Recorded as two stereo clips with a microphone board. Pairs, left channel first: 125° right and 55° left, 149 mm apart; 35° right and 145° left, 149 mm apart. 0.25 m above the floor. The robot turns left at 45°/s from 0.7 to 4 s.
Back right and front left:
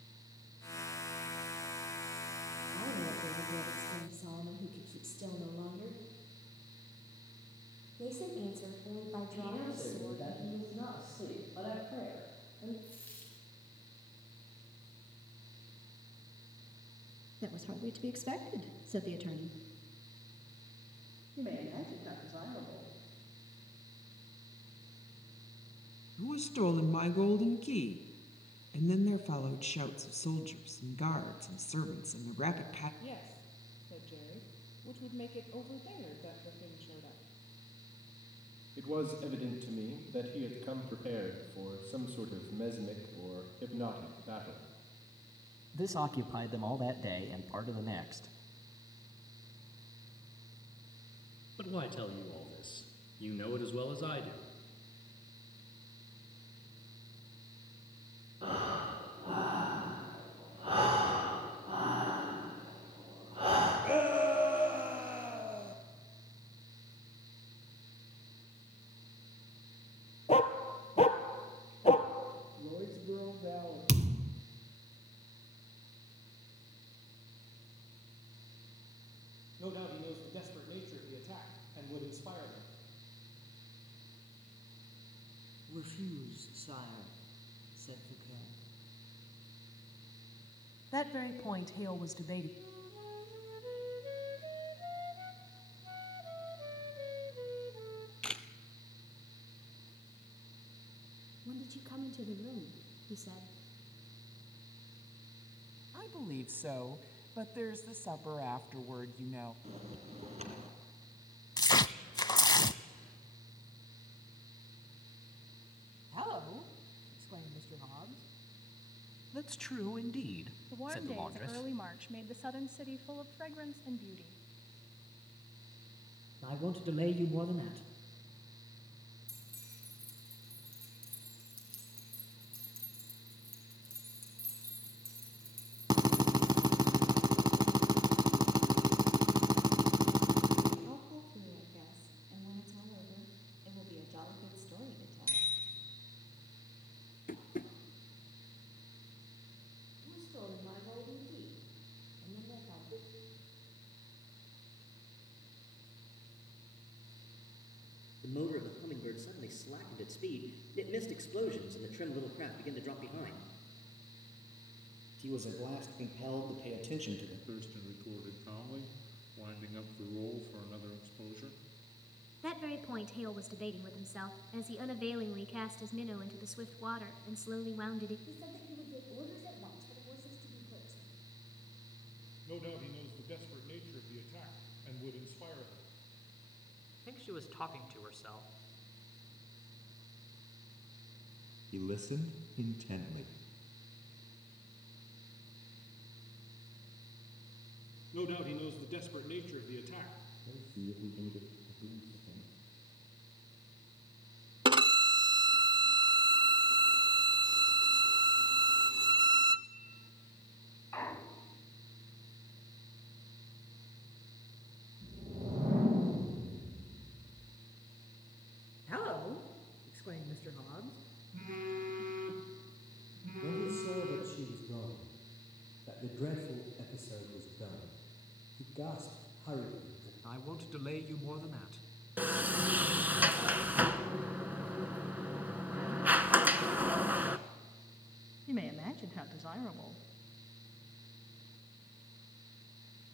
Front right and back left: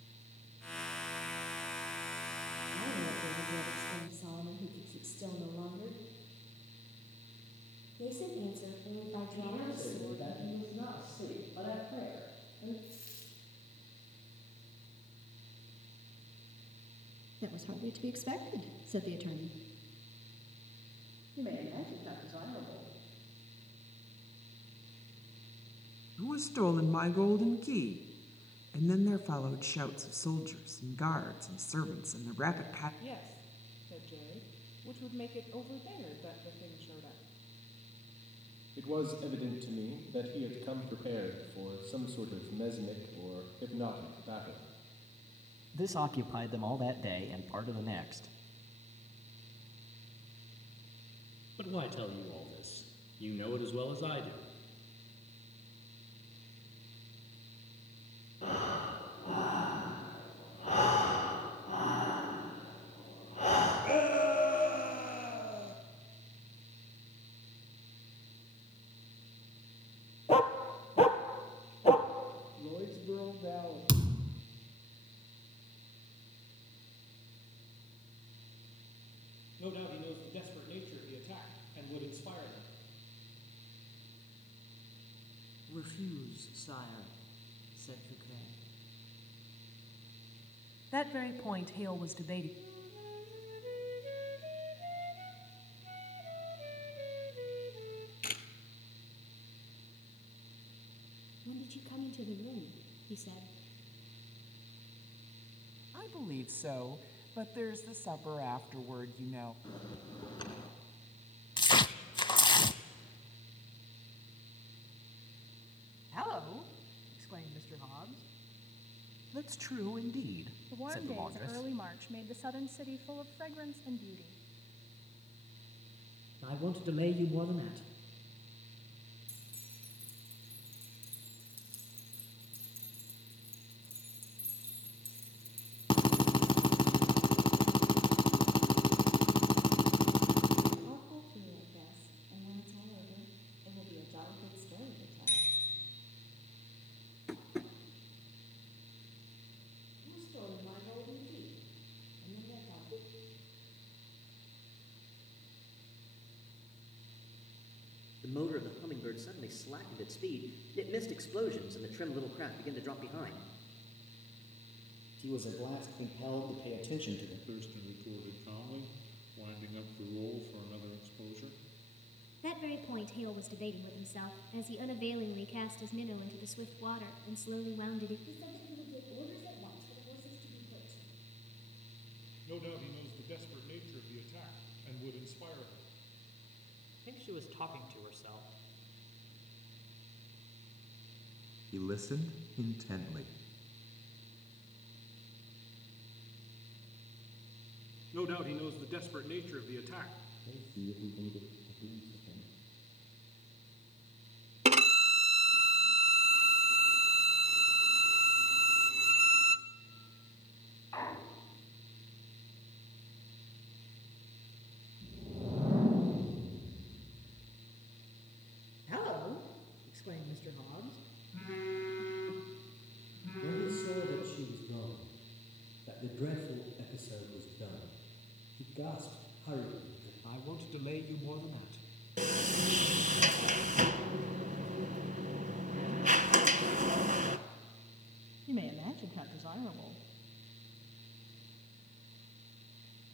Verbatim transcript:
I know what they would do, exclaimed Solomon, who could keep still no longer. Mason answered only by drawing his sword. That he was not asleep, but at prayer. And that was hardly to be expected, said the attorney. You may imagine how desirable. Who has stolen my golden key? And then there followed shouts of soldiers and guards and servants and the rapid pat. Yes, said Jerry, which would make it over there that the thing showed up. It was evident to me that he had come prepared for some sort of mesmic or hypnotic battle. This occupied them all that day and part of the next. But why tell you all this? You know it as well as I do. No doubt he knows the desperate nature of the attack and would inspire them. Refuse, sire, said Fouquet. That very point Hale was debating. When did you come into the room? He said. I believe so. But there's the supper afterward, you know. Hello, exclaimed Mister Hobbs. That's true indeed. The warm days of early March made the southern city full of fragrance and beauty. I won't delay you more than that. The motor of the Hummingbird suddenly slackened its speed. It missed explosions, and the trim little craft began to drop behind. He was at last compelled to pay attention to them. Thurston retorted calmly, winding up the roll for another exposure. That very point Hale was debating with himself as he unavailingly cast his minnow into the swift water and slowly wound it. He said that he would give orders at once for the horses to be put. No doubt he knows the desperate nature of the attack and would inspire her. I think she was talking to herself. He listened intently. No doubt he knows the desperate nature of the attack. Let's see if we can get a glimpse of him. Exclaimed Mister Hobbs. When he saw that she was gone, that the dreadful episode was done, he gasped hurriedly. I won't delay you more than that. You may imagine how desirable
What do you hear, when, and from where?
2.7 s a woman speaking: 130° left, 7 m; by 6.0 s 70° left, 7 m
8.0 s a woman speaking: 15° right, 9 m
9.3 s a man speaking: 35° right, 9 m
12.8 s a dropped coin: 45° right, 4.5 m
17.4 s a woman speaking: 100° left, 3 m
21.4 s a woman speaking: 90° left, 10 m
26.2 s a woman speaking: 100° right, 1.7 m
33.0 s a woman speaking: 80° right, 5 m
38.8 s a man speaking: 90° left, 5.5 m
45.7 s a man speaking: 100° left, 1.1 m
51.6 s a man speaking: 70° right, 3.5 m
58.4 s breathing: 5° left, 7.5 m
63.8 s a shout: 20° right, 4.5 m
70.3 s a dog barking: 80° right, 1.9 m
72.6 s a woman speaking: 35° left, 6.5 m
73.9 s a thud: 90° left, 0.6 m
79.6 s a man speaking: 10° right, 6.5 m
85.7 s a woman speaking: 15° left, 2.5 m
90.9 s a woman speaking: 95° right, 1.5 m
92.6 s a flute: 110° left, 1.5 m
98.2 s a camera shutter: 40° right, 1.1 m
101.5 s a woman speaking: 5° right, 2.5 m
105.9 s a woman speaking: 100° left, 0.9 m
109.6 s a bell: 20° left, 3 m
111.6 s tearing paper: 75° right, 0.6 m
116.1 s a woman speaking: 65° left, 1.5 m
119.3 s a man speaking: 155° left, 1.0 m
120.7 s a woman speaking: 125° left, 0.9 m
126.4 s a man speaking: 95° left, 2.5 m
129.3 s keys jangling: 70° left, 5.5 m
135.9 s a drill: 5° left, 0.7 m
140.8 s a woman speaking: 90° left, 6 m
145.3 s a bicycle bell: 40° left, 6 m
147.3 s tapping: 125° right, 1.8 m
150.0 s a woman speaking: 5° right, 9 m
152.9 s a cowbell: 50° left, 6.5 m
158.2 s a man speaking: 95° right, 3.5 m
165.2 s a man speaking: 15° left, 4.5 m
167.5 s a man speaking: 110° left, 3 m
172.4 s a woman speaking: 30° right, 2.0 m
178.3 s a woman speaking: 15° right, 8.5 m
182.5 s a man speaking: 45° right, 4 m
187.1 s a man speaking: 150° left, 2.0 m
191.7 s a man speaking: 80° left, 1.8 m
198.1 s a man speaking: 115° right, 2.5 m
200.4 s a man speaking: 25° left, 4.5 m
204.7 s a violin: 110° left, 0.6 m
210.9 s a clunk: 70° right, 1.1 m
215.0 s a whoosh: 80° left, 7 m
218.9 s a woman speaking: 50° right, 3.5 m
221.3 s a phone buzzing: 40° left, 3.5 m
223.4 s a man speaking: 50° right, 5 m
230.2 s a man speaking: 35° right, 2.5 m
232.2 s a sliding door: 135° left, 1.1 m
238.5 s a woman speaking: 140° left, 1.7 m